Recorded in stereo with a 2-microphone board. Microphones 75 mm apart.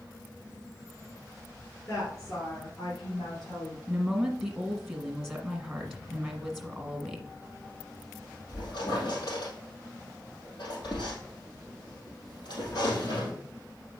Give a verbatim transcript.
That, sire, I can now tell you. In a moment, the old feeling was at my heart, and my wits were all awake.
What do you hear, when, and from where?
1.9 s a woman speaking: 40° left (ahead or behind), 2.5 m; by 3.8 s 70° left (ahead or behind), 4 m
3.9 s a woman speaking: centre (ahead or behind), 1.6 m
8.5 s a squeak: 65° left (ahead or behind), 3 m